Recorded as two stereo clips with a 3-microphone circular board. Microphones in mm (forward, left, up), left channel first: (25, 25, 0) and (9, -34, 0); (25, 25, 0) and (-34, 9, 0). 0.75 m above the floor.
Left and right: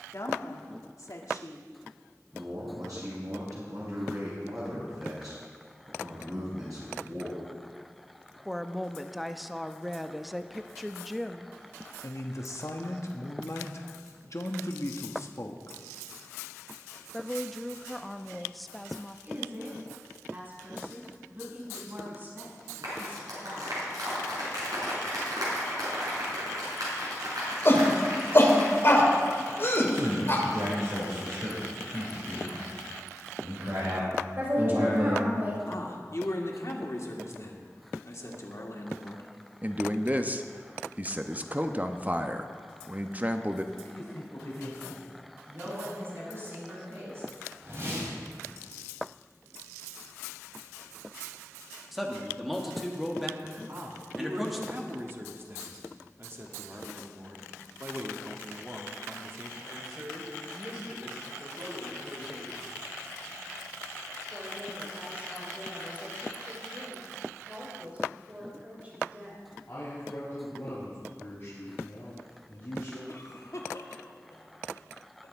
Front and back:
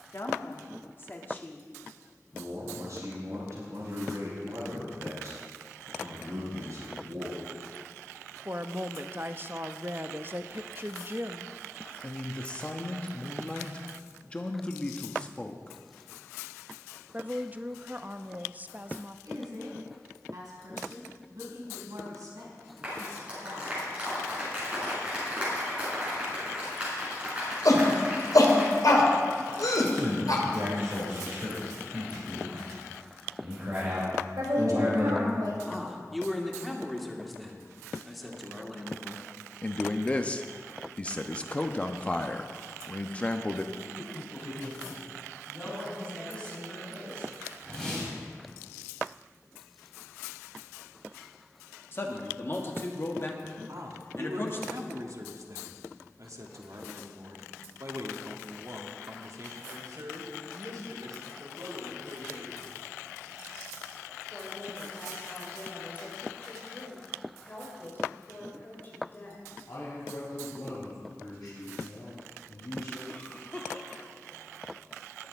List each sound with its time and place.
0.1 s a woman speaking: 45° left, 1.7 m; by 1.7 s 70° left, 1.8 m
2.3 s a man speaking: 125° right, 4.5 m
8.4 s a woman speaking: 170° left, 0.6 m
12.0 s a man speaking: 80° left, 0.9 m
17.1 s a woman speaking: 165° left, 0.5 m
19.2 s a woman speaking: 160° right, 5 m
22.8 s a clap: 95° right, 6 m
27.6 s a shout: 25° left, 2.5 m
29.9 s a man speaking: 110° right, 4 m
34.4 s a woman speaking: 155° right, 4 m
35.7 s a man speaking: 105° left, 1.8 m
39.6 s a man speaking: 50° right, 0.6 m
43.7 s a man speaking: 30° left, 4.5 m
45.5 s a woman speaking: 60° right, 6 m
47.6 s a whoosh: 65° right, 6 m
51.9 s a man speaking: 20° right, 1.6 m
53.7 s a man speaking: 150° right, 1.5 m
59.6 s a man speaking: 150° right, 3 m
64.3 s a woman speaking: 40° right, 2.5 m
69.7 s a man speaking: 20° left, 4 m
73.1 s a cough: 75° left, 1.8 m